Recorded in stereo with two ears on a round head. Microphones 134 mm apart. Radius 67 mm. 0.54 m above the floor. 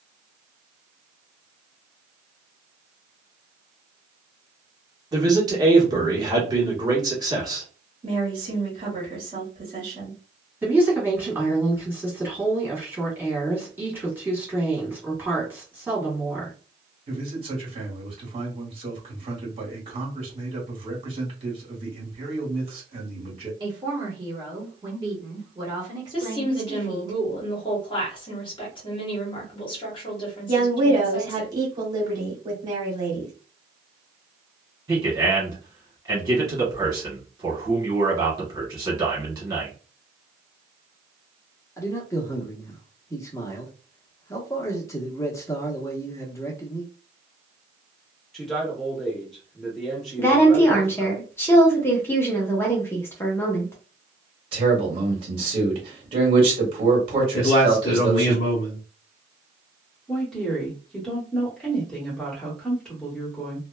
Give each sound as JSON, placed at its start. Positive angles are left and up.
{"t": 5.1, "sound": "a man speaking", "side_deg": -25, "distance_m": 1.1}
{"t": 8.0, "sound": "a woman speaking", "side_deg": -35, "distance_m": 1.4}
{"t": 10.6, "sound": "a woman speaking", "side_deg": -15, "distance_m": 1.6}
{"t": 17.1, "sound": "a man speaking", "side_deg": -40, "distance_m": 1.4}
{"t": 23.6, "sound": "a woman speaking", "side_deg": -25, "distance_m": 1.2}
{"t": 26.1, "sound": "a woman speaking", "side_deg": 35, "distance_m": 1.2}
{"t": 30.5, "sound": "a woman speaking", "side_deg": -25, "distance_m": 1.1}
{"t": 34.9, "sound": "a man speaking", "side_deg": -25, "distance_m": 1.6}
{"t": 41.8, "sound": "a man speaking", "side_deg": 20, "distance_m": 0.8}
{"t": 48.3, "sound": "a man speaking", "side_deg": 0, "distance_m": 0.7}
{"t": 50.2, "sound": "a woman speaking", "side_deg": 15, "distance_m": 0.8}
{"t": 54.5, "sound": "a man speaking", "side_deg": -40, "distance_m": 1.5}
{"t": 57.3, "sound": "a man speaking", "side_deg": 40, "distance_m": 0.8}
{"t": 60.1, "sound": "a woman speaking", "side_deg": 5, "distance_m": 1.4}